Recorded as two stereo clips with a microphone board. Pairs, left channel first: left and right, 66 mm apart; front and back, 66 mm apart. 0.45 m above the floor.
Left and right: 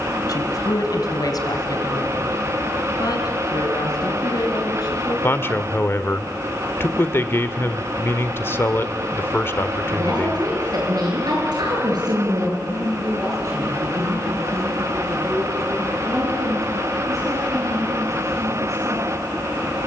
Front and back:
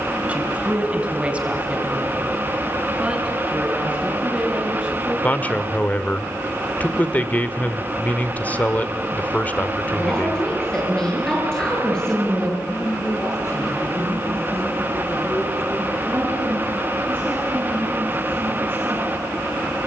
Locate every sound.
0.3 s a woman speaking: 110° left, 3 m; by 5.1 s 105° left, 6.5 m
5.2 s a man speaking: 55° left, 1.4 m
9.9 s a woman speaking: 80° right, 8 m
12.6 s a man speaking: 50° right, 8.5 m
16.0 s a woman speaking: 125° right, 6 m